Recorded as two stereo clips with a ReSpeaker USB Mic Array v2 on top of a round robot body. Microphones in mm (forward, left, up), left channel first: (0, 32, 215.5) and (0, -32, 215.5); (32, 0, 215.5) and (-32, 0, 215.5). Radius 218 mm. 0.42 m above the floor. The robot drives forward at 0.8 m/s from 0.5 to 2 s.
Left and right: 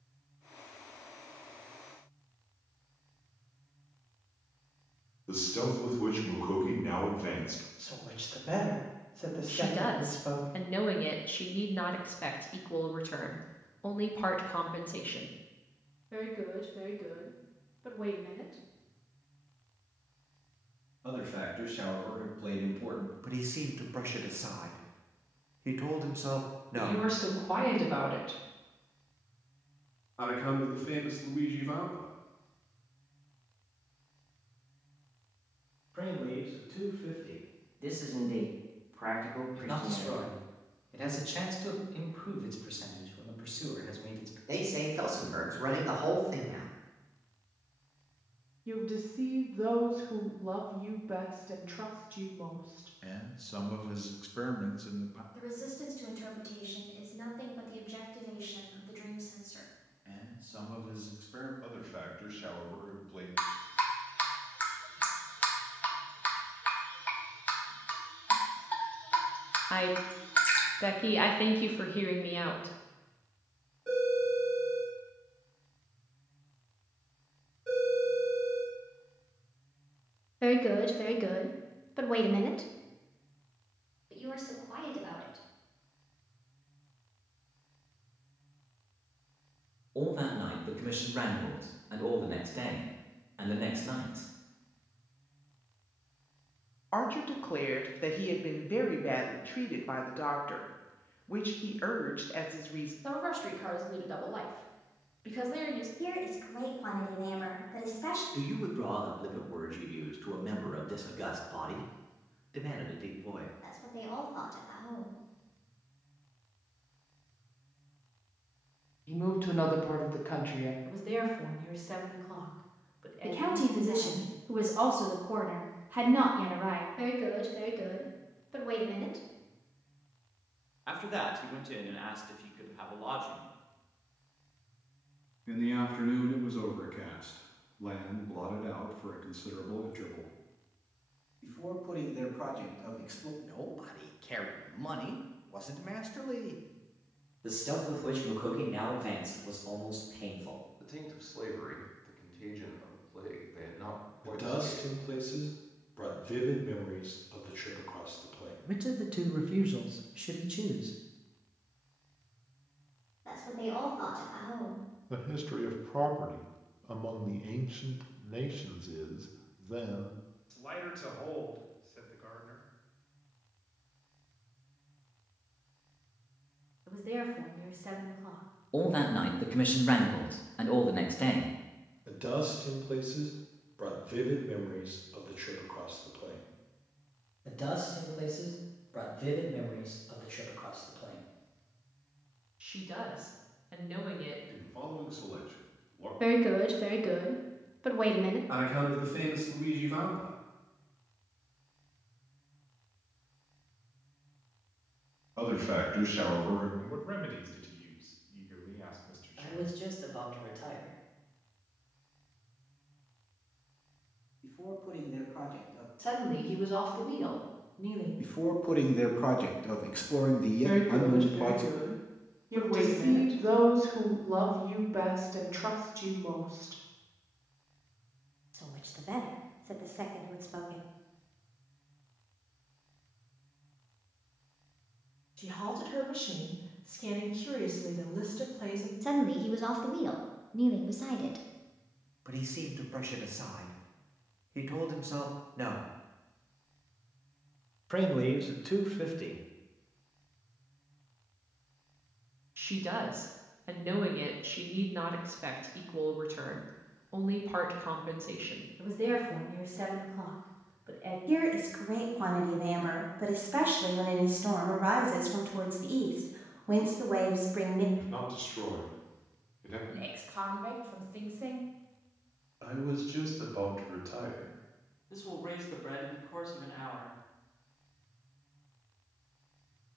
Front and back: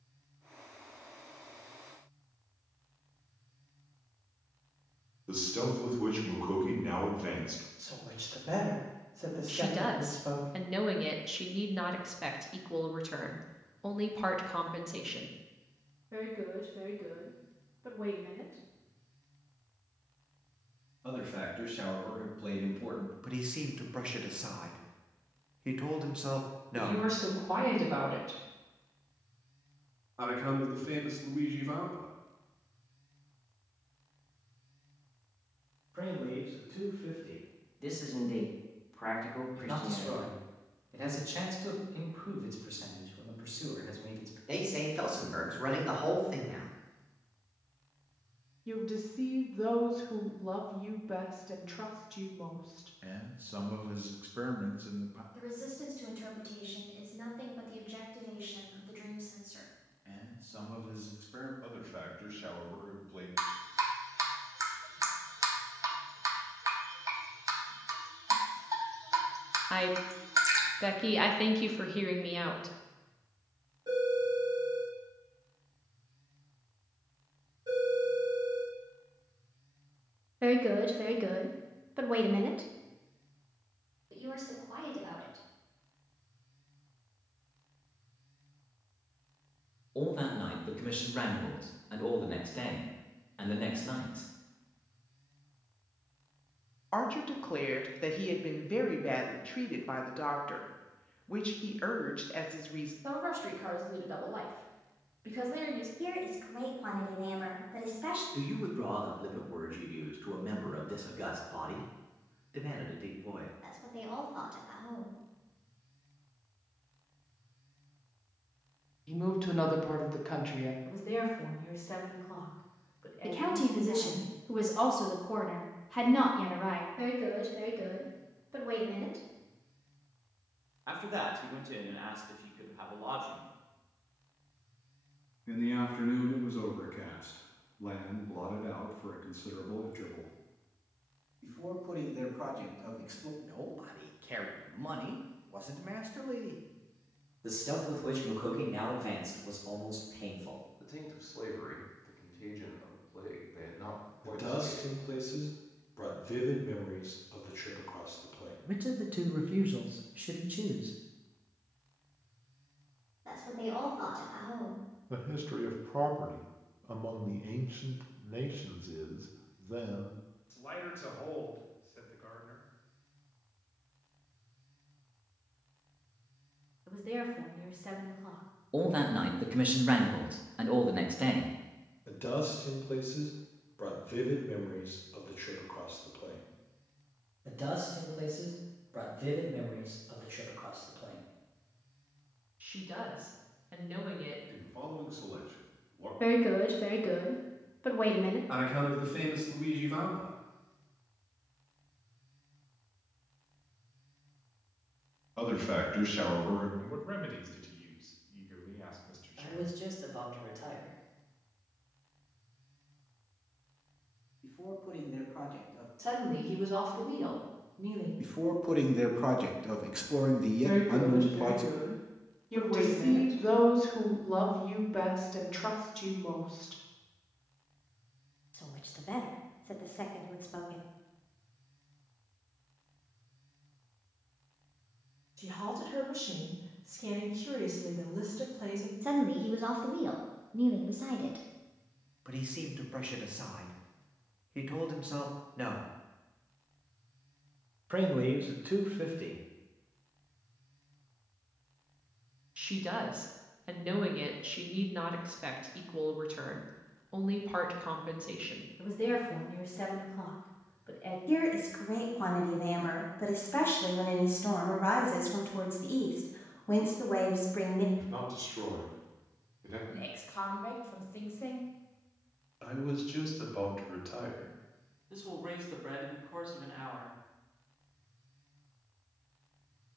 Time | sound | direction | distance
5.3 | a man speaking | 120° left | 1.3 m
7.8 | a woman speaking | 170° left | 1.7 m
9.5 | a woman speaking | 105° left | 0.8 m
16.1 | a woman speaking | 170° right | 0.9 m
21.0 | a man speaking | 120° right | 1.3 m
23.2 | a man speaking | 110° right | 0.9 m
26.8 | a woman speaking | 165° left | 1.6 m
30.2 | a man speaking | 145° left | 1.2 m
35.9 | a man speaking | 175° left | 1.8 m
37.8 | a man speaking | 85° right | 1.5 m
39.5 | a man speaking | 170° left | 1.7 m
44.5 | a man speaking | 105° right | 1.2 m
48.7 | a woman speaking | 105° right | 0.9 m
53.0 | a man speaking | 175° left | 0.7 m
55.3 | a woman speaking | 125° left | 1.8 m
60.0 | a man speaking | 145° right | 1.7 m
61.6 | a man speaking | 170° right | 1.5 m
63.4 | dripping | 155° left | 0.7 m
69.7 | a woman speaking | 80° left | 0.8 m
73.9 | a phone ringing | 175° left | 1.9 m
80.4 | a woman speaking | 145° left | 0.8 m
84.1 | a woman speaking | 170° right | 1.8 m
90.0 | a man speaking | 60° right | 1.1 m
96.9 | a woman speaking | 60° left | 0.8 m
103.0 | a woman speaking | 175° left | 1.3 m
106.0 | a woman speaking | 120° left | 1.6 m
108.3 | a man speaking | straight behind | 1.4 m
113.6 | a woman speaking | 105° left | 1.4 m
119.1 | a woman speaking | 70° left | 1.0 m
120.8 | a woman speaking | 5° left | 1.2 m
123.2 | a woman speaking | 85° right | 0.9 m
127.0 | a woman speaking | straight behind | 1.6 m
130.9 | a man speaking | 175° right | 1.1 m
135.5 | a man speaking | 20° left | 1.7 m
141.4 | a man speaking | 165° left | 1.9 m
143.4 | a man speaking | 165° left | 0.9 m
147.4 | a man speaking | 155° right | 1.6 m
150.8 | a man speaking | 15° left | 1.4 m
154.2 | a man speaking | 35° left | 1.2 m
158.7 | a man speaking | 150° right | 0.8 m
163.2 | a woman speaking | 155° left | 1.9 m
165.1 | a man speaking | 155° right | 0.8 m
170.5 | a man speaking | 20° left | 1.5 m
176.9 | a woman speaking | 125° right | 1.1 m
178.7 | a man speaking | 135° left | 0.8 m
182.1 | a man speaking | 35° right | 1.1 m
187.4 | a man speaking | 155° left | 1.3 m
192.6 | a woman speaking | 145° right | 1.2 m
194.5 | a man speaking | 170° left | 1.8 m
196.2 | a woman speaking | 25° right | 0.8 m
198.5 | a man speaking | 110° right | 1.6 m
205.4 | a man speaking | 95° right | 1.6 m
206.8 | a man speaking | 65° left | 1.5 m
209.4 | a man speaking | 160° left | 1.9 m
214.4 | a man speaking | 55° left | 1.3 m
216.0 | a woman speaking | 150° left | 1.6 m
218.2 | a man speaking | 120° left | 0.8 m
220.6 | a woman speaking | 15° left | 1.6 m
222.5 | a woman speaking | 80° right | 1.3 m
228.5 | a woman speaking | 50° right | 0.9 m
235.4 | a woman speaking | 165° left | 1.7 m
239.0 | a woman speaking | 175° right | 0.8 m
242.2 | a man speaking | 115° right | 1.0 m
247.9 | a man speaking | 175° left | 0.9 m
252.6 | a woman speaking | 120° right | 0.9 m
258.8 | a woman speaking | 55° right | 1.3 m
261.3 | a woman speaking | 40° right | 1.2 m
267.9 | a man speaking | 160° left | 1.5 m
269.9 | a woman speaking | 40° right | 1.1 m
272.6 | a man speaking | 90° right | 1.5 m
275.1 | a man speaking | 115° left | 1.5 m